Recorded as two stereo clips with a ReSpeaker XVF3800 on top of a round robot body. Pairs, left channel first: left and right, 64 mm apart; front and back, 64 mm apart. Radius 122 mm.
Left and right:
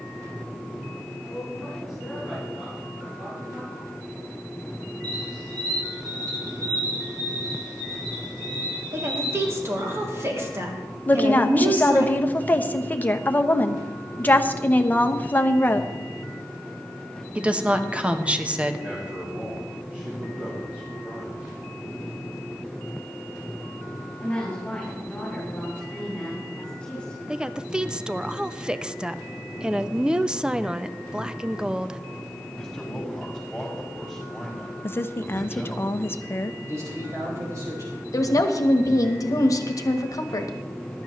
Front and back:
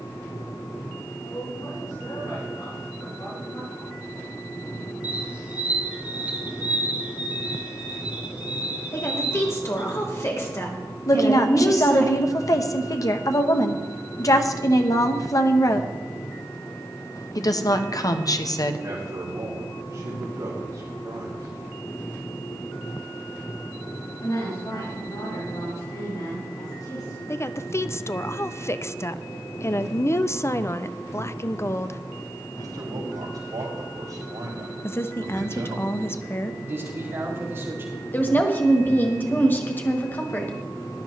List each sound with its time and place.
1.3 s a woman speaking: 5° right, 7 m; by 4.0 s 20° right, 6 m
5.0 s a squeak: 115° right, 2 m
8.9 s a woman speaking: 45° right, 3 m
11.1 s a woman speaking: 25° left, 1.0 m
17.4 s a woman speaking: 20° right, 1.1 m
18.8 s a man speaking: 155° right, 2.5 m
24.2 s a woman speaking: 15° left, 6 m
27.3 s a woman speaking: 15° right, 0.6 m
32.5 s a man speaking: straight behind, 5 m
34.8 s a woman speaking: 40° left, 0.8 m
36.6 s a man speaking: 130° right, 4.5 m
38.1 s a woman speaking: 60° left, 1.4 m